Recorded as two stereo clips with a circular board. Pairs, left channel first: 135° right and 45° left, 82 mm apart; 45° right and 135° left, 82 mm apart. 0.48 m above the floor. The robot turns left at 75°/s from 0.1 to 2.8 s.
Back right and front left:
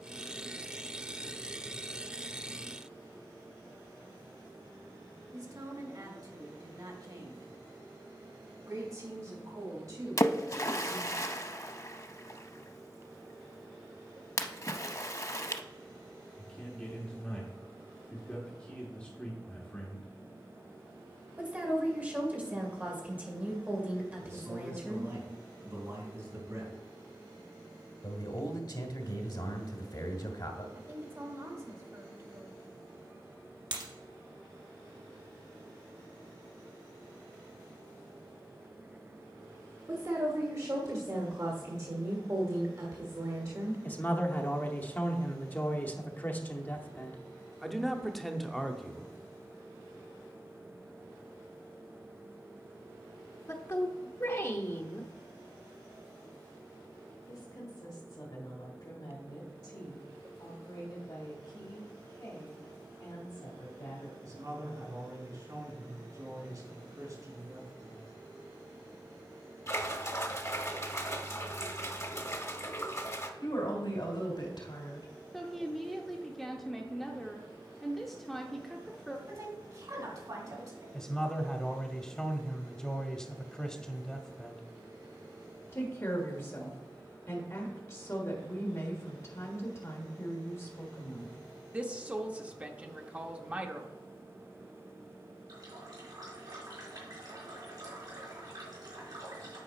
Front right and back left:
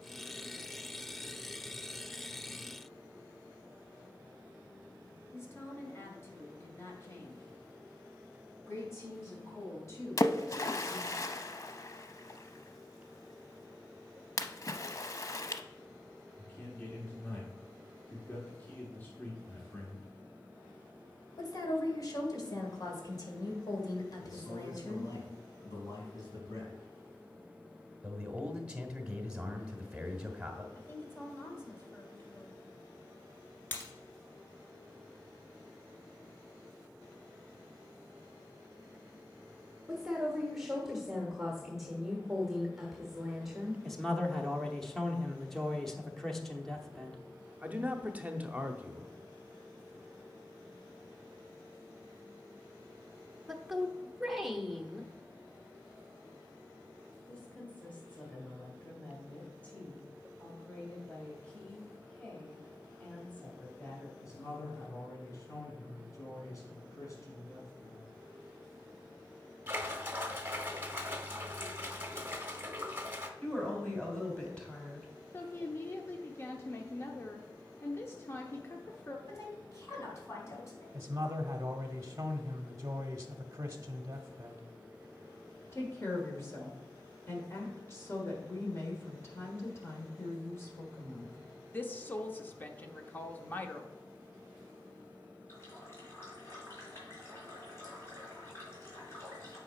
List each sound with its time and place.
5.3 s a woman speaking: 10° left, 2 m
8.7 s a woman speaking: 5° left, 3.5 m
10.2 s a splash: 90° right, 0.6 m
16.4 s a man speaking: 75° right, 1.4 m
21.4 s a woman speaking: 25° right, 2.0 m
24.2 s a man speaking: 5° right, 4 m
28.0 s a man speaking: 150° right, 1.4 m
30.8 s a woman speaking: 5° left, 1.8 m
33.7 s breaking glass: 20° left, 1.7 m
39.9 s a woman speaking: 45° left, 1.4 m
43.8 s a man speaking: 125° right, 0.9 m
47.6 s a man speaking: 140° left, 0.7 m
53.5 s a woman speaking: 140° right, 0.9 m
57.3 s a woman speaking: 115° right, 1.7 m
64.2 s a man speaking: 5° left, 4 m
69.7 s a splash: 170° right, 1.0 m
73.4 s a woman speaking: 120° right, 3 m
75.3 s a woman speaking: 50° right, 0.7 m
79.3 s a woman speaking: 5° left, 3 m
80.9 s a man speaking: 150° left, 0.8 m
85.7 s a woman speaking: 90° right, 1.5 m
91.7 s a woman speaking: 10° right, 0.8 m
95.5 s a running tap: 10° left, 3.5 m